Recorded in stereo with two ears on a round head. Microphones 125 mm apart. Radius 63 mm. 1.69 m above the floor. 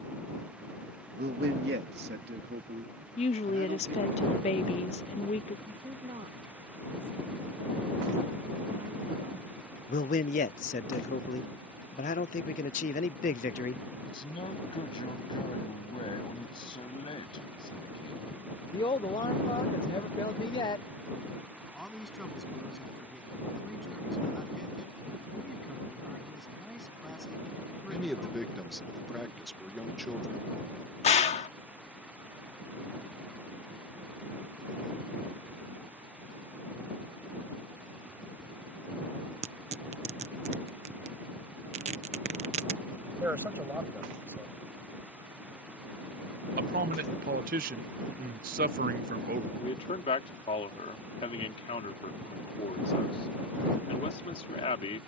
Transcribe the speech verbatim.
We'll win yet, Sector Poopy. Usually it is fed to the babies, and we could conclude not. We'll win yet, said Dick hopefully, but I don't think we can achieve any big victory. It's no good you're going away when it's so late, said King. The old alarm clock has never failed me yet. All these troubles arose after getting every Jarvis without yet getting the movie covered car in this nice, classy... Many of the victims of the practice were young children. There are such a lot of them. A prominent politician suffering from over. We had turned back to follow her, having encountered her before his house. At Westminster Abbey,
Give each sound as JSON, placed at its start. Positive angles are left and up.
{"t": 1.2, "sound": "a man speaking", "side_deg": -75}
{"t": 3.2, "sound": "a woman speaking", "side_deg": 45}
{"t": 5.7, "sound": "a woman speaking", "side_deg": -30}
{"t": 9.9, "sound": "a man speaking", "side_deg": 60}
{"t": 14.1, "sound": "a man speaking", "side_deg": 35}
{"t": 18.7, "sound": "a woman speaking", "side_deg": 30}
{"t": 21.7, "sound": "a man speaking", "side_deg": 0}
{"t": 27.9, "sound": "a man speaking", "side_deg": 0}
{"t": 31.0, "sound": "a gunshot", "side_deg": 50}
{"t": 39.4, "sound": "tearing paper", "side_deg": -50}
{"t": 43.2, "sound": "a man speaking", "side_deg": -15}
{"t": 46.6, "sound": "a man speaking", "side_deg": -65}
{"t": 49.6, "sound": "a man speaking", "side_deg": 45}